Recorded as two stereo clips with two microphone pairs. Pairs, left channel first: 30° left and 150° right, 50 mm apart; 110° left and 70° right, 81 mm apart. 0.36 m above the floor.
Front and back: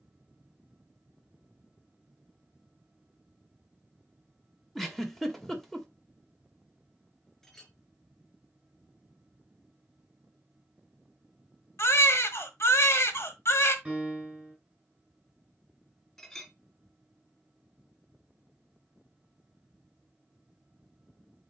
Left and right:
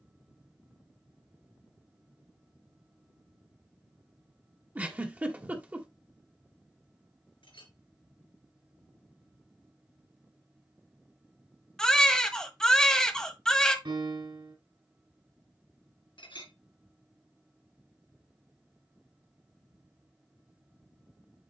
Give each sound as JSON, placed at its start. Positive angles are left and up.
{"t": 4.8, "sound": "a giggle", "azimuth_deg": -45, "distance_m": 1.5}
{"t": 7.4, "sound": "a clink", "azimuth_deg": 110, "distance_m": 3.5}
{"t": 11.8, "sound": "a baby crying", "azimuth_deg": 30, "distance_m": 1.5}
{"t": 13.8, "sound": "a piano", "azimuth_deg": -75, "distance_m": 6.5}
{"t": 16.2, "sound": "a clink", "azimuth_deg": 105, "distance_m": 3.0}